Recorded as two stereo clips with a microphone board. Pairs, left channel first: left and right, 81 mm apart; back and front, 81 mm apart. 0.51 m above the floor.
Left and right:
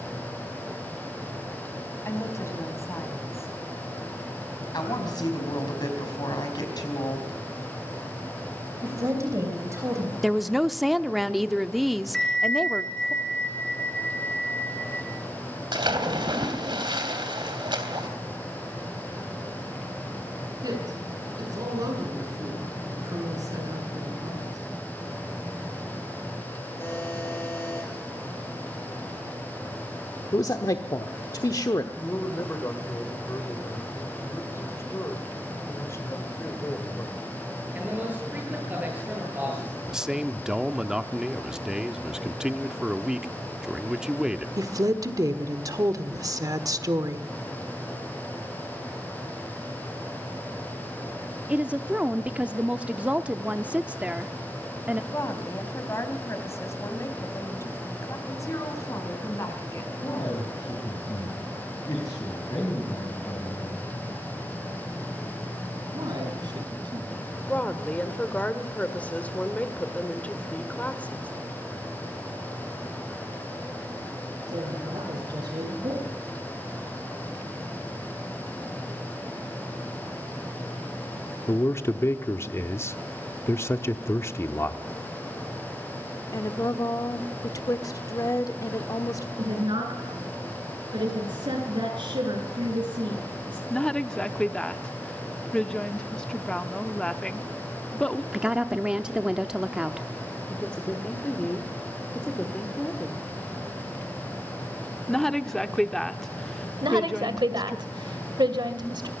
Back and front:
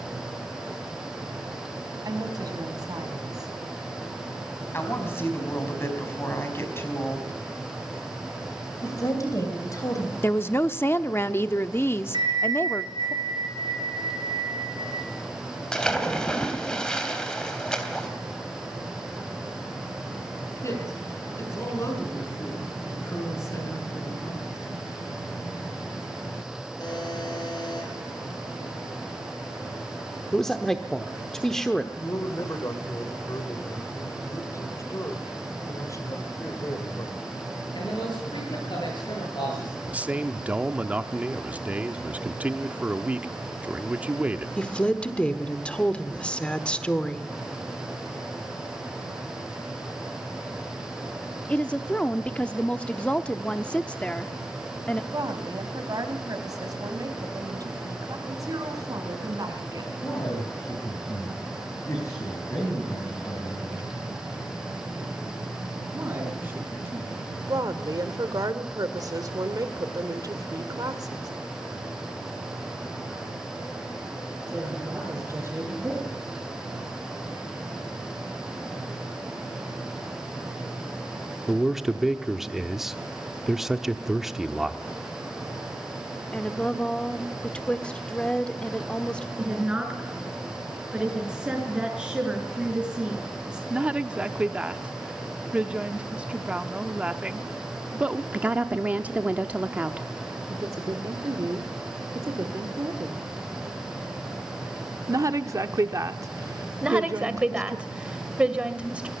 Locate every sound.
2.0 s a woman speaking: 35° left, 4.5 m
4.7 s a woman speaking: 120° left, 4.5 m
8.8 s a woman speaking: 140° right, 3.5 m
10.2 s a woman speaking: straight behind, 0.7 m
12.1 s a bell: 10° left, 6 m
15.7 s a splash: 100° right, 3.5 m
20.6 s a woman speaking: 130° right, 7 m
26.8 s a buzzer: 150° left, 8.5 m
30.3 s a man speaking: 95° left, 0.9 m
32.0 s a man speaking: 140° left, 2.5 m
37.8 s a man speaking: 160° right, 9 m
39.8 s a man speaking: 25° right, 0.8 m
44.6 s a woman speaking: 110° right, 1.2 m
51.5 s a woman speaking: 135° right, 0.7 m
55.1 s a woman speaking: 35° left, 3 m
58.3 s a woman speaking: 40° left, 4.5 m
60.0 s a man speaking: 130° left, 4.5 m
65.9 s a man speaking: 65° right, 5 m
67.5 s a woman speaking: 20° left, 1.7 m
74.5 s a man speaking: 75° right, 7.5 m
81.5 s a man speaking: 80° left, 1.0 m
86.3 s a woman speaking: 105° left, 1.1 m
89.4 s a woman speaking: 80° right, 6 m
93.7 s a woman speaking: 35° left, 0.6 m
98.3 s a woman speaking: 30° right, 0.7 m
100.5 s a woman speaking: 20° left, 1.5 m
105.1 s a woman speaking: 10° left, 0.9 m
106.8 s a woman speaking: 75° right, 1.9 m